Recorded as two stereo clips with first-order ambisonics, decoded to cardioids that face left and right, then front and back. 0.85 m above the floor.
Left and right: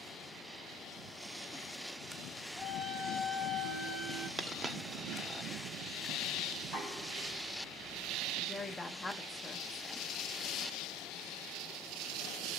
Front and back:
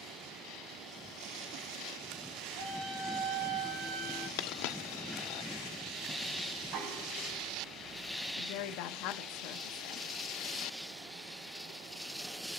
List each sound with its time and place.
2.6 s a scream: straight behind, 7 m; by 4.3 s 170° left, 7 m
4.4 s a dropped coin: 10° right, 0.6 m
6.6 s knocking: 165° right, 5 m
8.4 s a woman speaking: 10° left, 0.9 m